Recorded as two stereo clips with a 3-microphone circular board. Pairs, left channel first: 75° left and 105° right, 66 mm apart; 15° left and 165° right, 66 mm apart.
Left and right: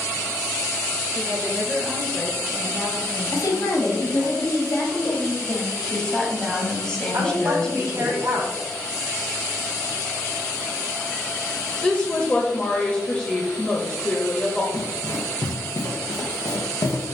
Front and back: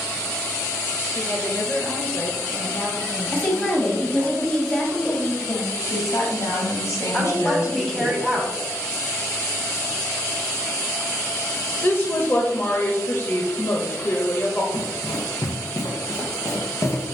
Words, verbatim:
Should I deliver it on straight and have it? I think Friday, because it would be exactly a week then. She's gotten down and staying. I would like to be carried out. This was what Marius perceived most clearly of all.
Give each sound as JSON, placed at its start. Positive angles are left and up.
{"t": 1.1, "sound": "a woman speaking", "azimuth_deg": -80, "distance_m": 1.0}
{"t": 3.3, "sound": "a woman speaking", "azimuth_deg": 80, "distance_m": 2.0}
{"t": 5.8, "sound": "a woman speaking", "azimuth_deg": 0, "distance_m": 1.9}
{"t": 7.1, "sound": "a woman speaking", "azimuth_deg": -70, "distance_m": 2.5}
{"t": 11.8, "sound": "a woman speaking", "azimuth_deg": 15, "distance_m": 1.0}
{"t": 14.7, "sound": "running footsteps", "azimuth_deg": 35, "distance_m": 3.0}